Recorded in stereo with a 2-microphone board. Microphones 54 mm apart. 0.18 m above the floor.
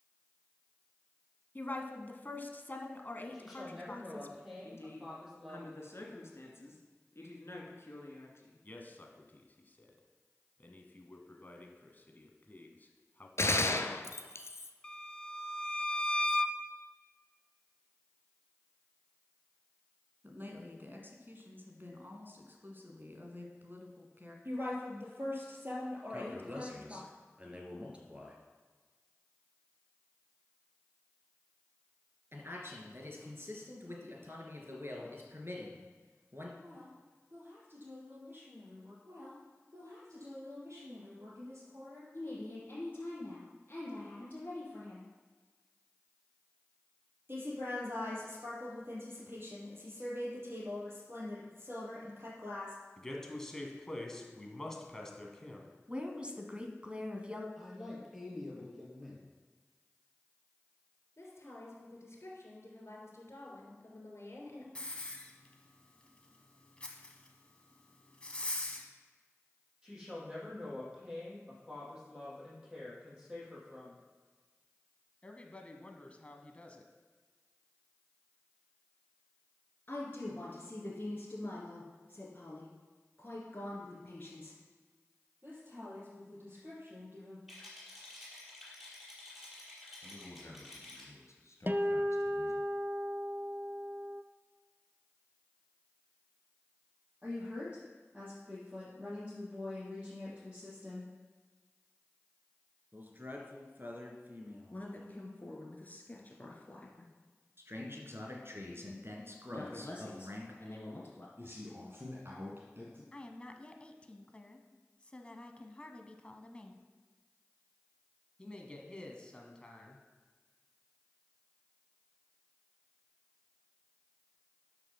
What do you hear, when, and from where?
1.6 s a woman speaking: 35° left (ahead or behind), 1.2 m
3.3 s a woman speaking: 10° right (ahead or behind), 6 m
4.6 s a woman speaking: 55° left (ahead or behind), 2.5 m
8.6 s a man speaking: 35° left (ahead or behind), 1.6 m
13.4 s a gunshot: 60° left (ahead or behind), 0.9 m
14.8 s a violin: 15° left (ahead or behind), 0.9 m
20.2 s a woman speaking: 40° right (ahead or behind), 2 m
24.4 s a woman speaking: 45° right (ahead or behind), 3 m
26.1 s a man speaking: 25° right (ahead or behind), 2.5 m
32.3 s a man speaking: 45° right (ahead or behind), 3 m
36.6 s a woman speaking: 40° right (ahead or behind), 5.5 m
39.0 s a woman speaking: 60° right (ahead or behind), 4 m
42.1 s a woman speaking: 40° left (ahead or behind), 3.5 m
47.3 s a woman speaking: 50° right (ahead or behind), 4.5 m
53.0 s a man speaking: 10° left (ahead or behind), 1.8 m
55.9 s a woman speaking: 20° right (ahead or behind), 1.5 m
57.6 s a man speaking: centre (ahead or behind), 4 m
61.2 s a woman speaking: 55° left (ahead or behind), 3.5 m
64.8 s a hiss: 20° left (ahead or behind), 1.5 m
69.8 s a woman speaking: 15° right (ahead or behind), 5.5 m
75.2 s a woman speaking: 25° left (ahead or behind), 1.2 m
79.9 s a woman speaking: 40° left (ahead or behind), 3 m
85.4 s a woman speaking: 45° right (ahead or behind), 5.5 m
87.5 s a rattle: 5° right (ahead or behind), 5 m
90.0 s a man speaking: 65° left (ahead or behind), 2.5 m
91.7 s a guitar: 40° right (ahead or behind), 0.6 m
97.2 s a woman speaking: 25° right (ahead or behind), 6 m
102.9 s a man speaking: 40° right (ahead or behind), 2 m
104.7 s a woman speaking: 30° left (ahead or behind), 2.5 m
107.6 s a man speaking: 50° right (ahead or behind), 2.5 m
109.5 s a man speaking: 40° left (ahead or behind), 1.8 m
111.4 s a man speaking: 45° right (ahead or behind), 1.9 m
113.1 s a woman speaking: 20° left (ahead or behind), 1.0 m
118.4 s a man speaking: 15° left (ahead or behind), 1.8 m